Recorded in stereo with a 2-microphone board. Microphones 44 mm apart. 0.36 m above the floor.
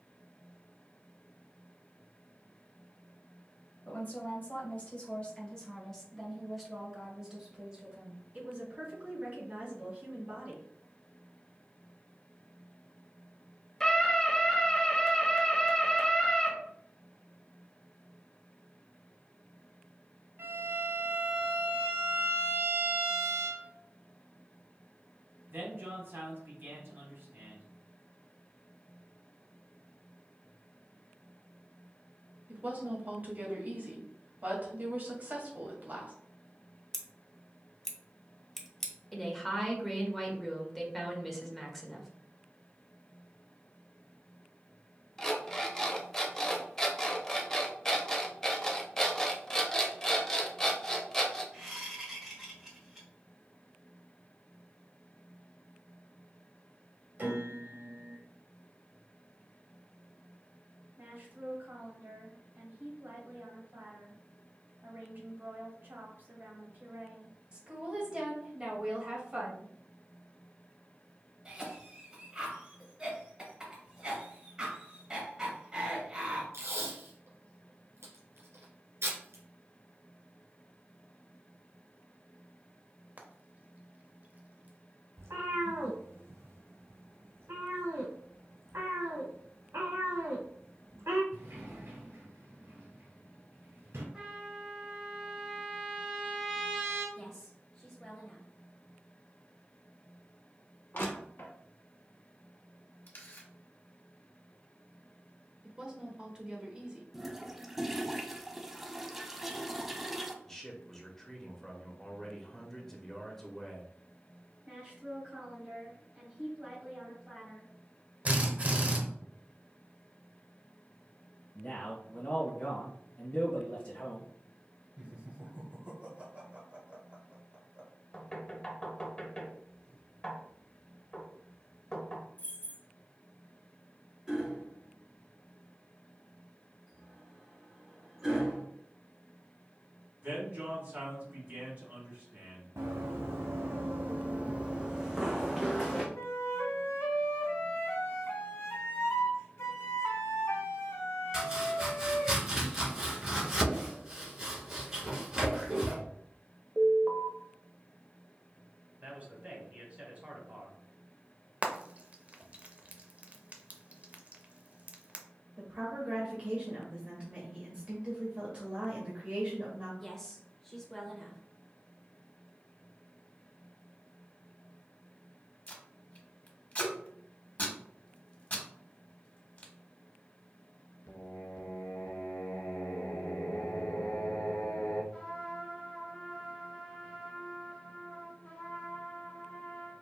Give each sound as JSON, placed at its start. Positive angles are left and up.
{"t": 3.9, "sound": "a woman speaking", "side_deg": 45, "distance_m": 1.7}
{"t": 8.3, "sound": "a woman speaking", "side_deg": -40, "distance_m": 2.5}
{"t": 13.8, "sound": "a scream", "side_deg": 15, "distance_m": 1.5}
{"t": 20.4, "sound": "a violin", "side_deg": -75, "distance_m": 0.9}
{"t": 25.5, "sound": "a man speaking", "side_deg": -60, "distance_m": 2.5}
{"t": 32.5, "sound": "a woman speaking", "side_deg": -40, "distance_m": 1.6}
{"t": 36.9, "sound": "scissors", "side_deg": 10, "distance_m": 1.0}
{"t": 39.1, "sound": "a woman speaking", "side_deg": 5, "distance_m": 1.0}
{"t": 45.2, "sound": "an alarm clock", "side_deg": 15, "distance_m": 0.8}
{"t": 51.5, "sound": "a whoosh", "side_deg": -5, "distance_m": 2.0}
{"t": 57.2, "sound": "a piano", "side_deg": -45, "distance_m": 2.0}
{"t": 61.0, "sound": "a woman speaking", "side_deg": -55, "distance_m": 1.8}
{"t": 67.5, "sound": "a woman speaking", "side_deg": -20, "distance_m": 2.0}
{"t": 71.5, "sound": "a cough", "side_deg": -20, "distance_m": 1.9}
{"t": 76.5, "sound": "tape being pulled", "side_deg": -80, "distance_m": 2.5}
{"t": 83.2, "sound": "frying", "side_deg": -40, "distance_m": 0.8}
{"t": 85.2, "sound": "a cat meowing", "side_deg": -80, "distance_m": 1.8}
{"t": 91.3, "sound": "a sliding door", "side_deg": -75, "distance_m": 2.5}
{"t": 94.1, "sound": "a trumpet", "side_deg": -10, "distance_m": 2.5}
{"t": 97.2, "sound": "a woman speaking", "side_deg": 10, "distance_m": 1.2}
{"t": 100.9, "sound": "crushing", "side_deg": 60, "distance_m": 1.2}
{"t": 103.1, "sound": "a camera shutter", "side_deg": 50, "distance_m": 1.3}
{"t": 105.6, "sound": "a woman speaking", "side_deg": -20, "distance_m": 1.1}
{"t": 107.1, "sound": "a toilet flushing", "side_deg": -5, "distance_m": 0.6}
{"t": 110.5, "sound": "a man speaking", "side_deg": 10, "distance_m": 1.1}
{"t": 114.7, "sound": "a woman speaking", "side_deg": -25, "distance_m": 1.7}
{"t": 118.2, "sound": "a drill", "side_deg": -30, "distance_m": 1.2}
{"t": 121.5, "sound": "a man speaking", "side_deg": 30, "distance_m": 1.4}
{"t": 125.0, "sound": "laughter", "side_deg": -30, "distance_m": 1.4}
{"t": 128.1, "sound": "knocking", "side_deg": 20, "distance_m": 1.2}
{"t": 132.4, "sound": "keys jangling", "side_deg": 40, "distance_m": 0.6}
{"t": 134.3, "sound": "hammering", "side_deg": -10, "distance_m": 1.9}
{"t": 140.2, "sound": "a man speaking", "side_deg": -40, "distance_m": 2.5}
{"t": 142.8, "sound": "running footsteps", "side_deg": -75, "distance_m": 1.3}
{"t": 146.2, "sound": "a flute", "side_deg": 80, "distance_m": 1.1}
{"t": 151.3, "sound": "chopping", "side_deg": -20, "distance_m": 2.5}
{"t": 156.8, "sound": "an alarm", "side_deg": -15, "distance_m": 0.8}
{"t": 159.0, "sound": "a man speaking", "side_deg": -35, "distance_m": 1.6}
{"t": 161.6, "sound": "frying", "side_deg": -35, "distance_m": 0.6}
{"t": 165.6, "sound": "a woman speaking", "side_deg": -30, "distance_m": 1.3}
{"t": 170.0, "sound": "a woman speaking", "side_deg": 10, "distance_m": 0.9}
{"t": 175.7, "sound": "tape being pulled", "side_deg": 35, "distance_m": 1.1}
{"t": 181.1, "sound": "singing", "side_deg": 80, "distance_m": 0.9}
{"t": 185.1, "sound": "a trumpet", "side_deg": 15, "distance_m": 1.0}
{"t": 188.4, "sound": "a trumpet", "side_deg": 45, "distance_m": 1.3}